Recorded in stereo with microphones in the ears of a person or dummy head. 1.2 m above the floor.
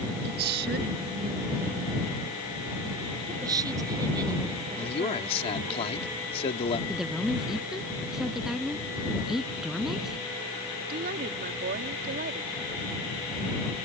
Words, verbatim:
It should be. The sheets came anyway, but it's You are in a sad plight, said the leper. Did the Romans eat them? Said the gardener. Eat dormice? Delighted, my boy, delighted.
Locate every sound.
0.2 s a woman speaking: 60° right (ahead or behind); by 2.2 s 50° right (ahead or behind)
3.3 s a woman speaking: 20° right (ahead or behind)
4.8 s a man speaking: 35° left (ahead or behind)
6.9 s a woman speaking: 5° right (ahead or behind)
10.9 s a woman speaking: 55° right (ahead or behind)